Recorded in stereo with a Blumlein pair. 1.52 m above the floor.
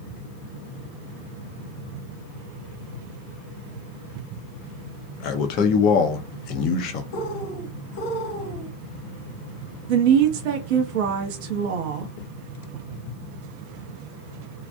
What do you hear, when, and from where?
5.2 s a man speaking: 40° left, 0.7 m
7.1 s a bird: 45° left, 1.2 m
9.9 s a woman speaking: 45° right, 0.9 m